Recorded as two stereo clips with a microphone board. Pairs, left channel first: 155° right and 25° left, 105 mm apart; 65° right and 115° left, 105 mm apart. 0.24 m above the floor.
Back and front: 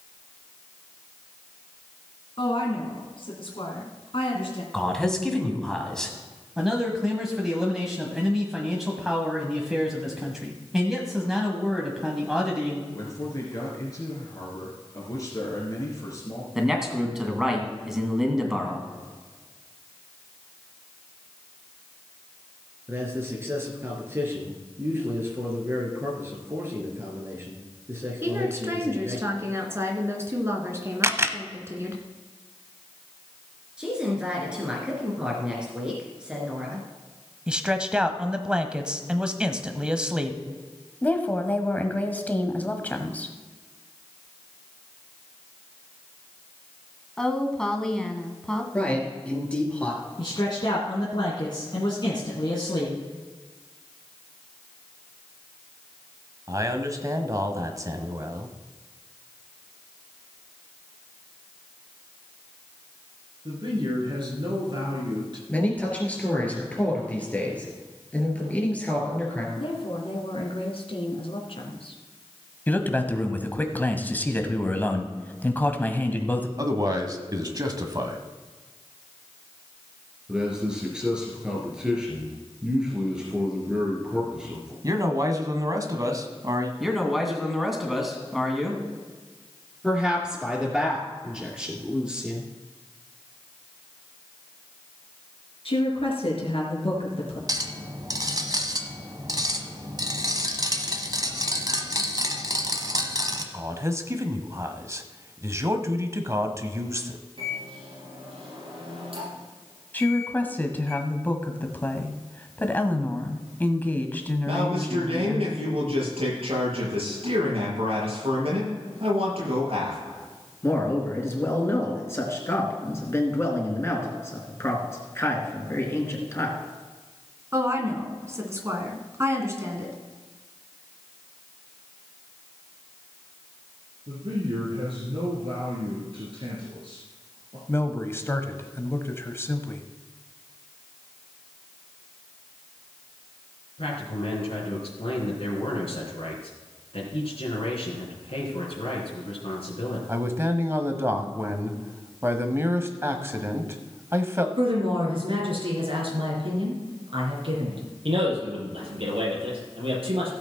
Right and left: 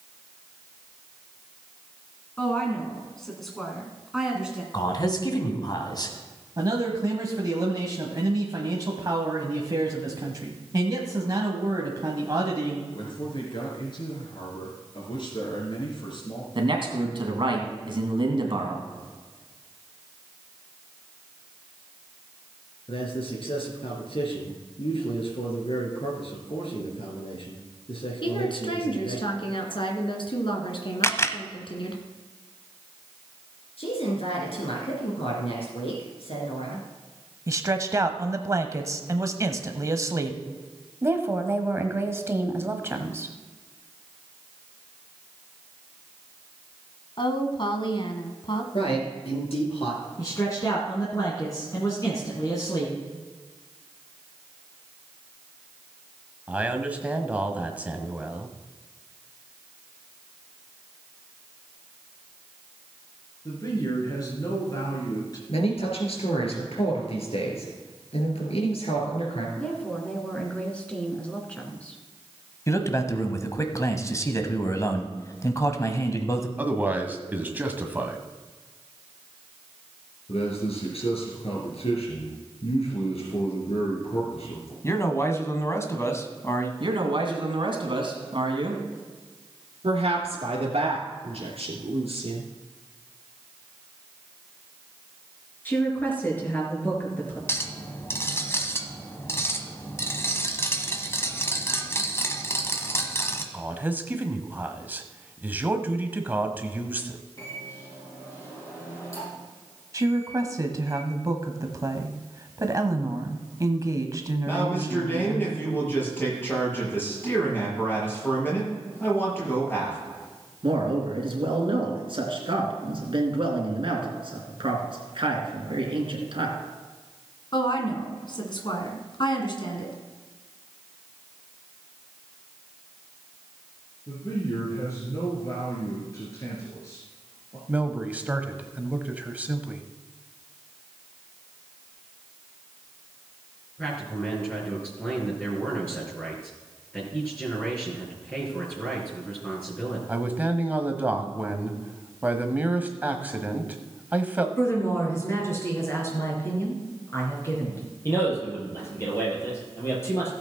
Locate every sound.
2.4 s a woman speaking: 140° right, 3 m; by 4.6 s 170° right, 3 m
4.7 s a man speaking: 75° right, 2.0 m
6.6 s a man speaking: 110° left, 1.5 m
12.9 s a man speaking: 105° right, 4.5 m
16.6 s a man speaking: 110° left, 2.5 m
22.9 s a man speaking: 45° right, 3.5 m
28.2 s a woman speaking: 40° right, 2.5 m
31.0 s a camera shutter: 25° right, 0.8 m
33.8 s a woman speaking: 60° right, 3.5 m
37.5 s a man speaking: 95° left, 1.0 m
41.0 s a woman speaking: 145° left, 1.2 m
47.2 s a woman speaking: 75° right, 1.6 m
48.7 s a man speaking: 80° right, 5 m
50.2 s a man speaking: 120° right, 2.5 m
56.5 s a man speaking: 45° left, 1.3 m
63.5 s a man speaking: 15° right, 4.5 m
65.5 s a man speaking: 80° right, 4 m
69.6 s a woman speaking: 145° right, 3 m
72.7 s a man speaking: 95° right, 1.2 m
76.6 s a man speaking: 50° left, 1.4 m
80.3 s a man speaking: 60° right, 3.5 m
84.8 s a man speaking: 15° right, 1.6 m
86.8 s a man speaking: 110° left, 2.5 m
89.8 s a woman speaking: 110° left, 2.5 m
95.7 s a woman speaking: 140° right, 4 m
97.5 s a clink: 10° right, 1.1 m
103.5 s a man speaking: 55° left, 1.1 m
107.4 s a microwave: 10° right, 5.5 m
109.9 s a woman speaking: 140° left, 1.2 m
114.5 s a man speaking: straight ahead, 6 m
120.6 s a man speaking: 140° left, 3.5 m
127.5 s a woman speaking: 35° right, 2.5 m
134.1 s a man speaking: 10° right, 3.5 m
137.7 s a man speaking: 170° left, 1.0 m
143.8 s a man speaking: 140° right, 3.5 m
150.1 s a man speaking: 60° left, 1.3 m
154.6 s a woman speaking: 5° right, 4 m
158.1 s a man speaking: 5° right, 6 m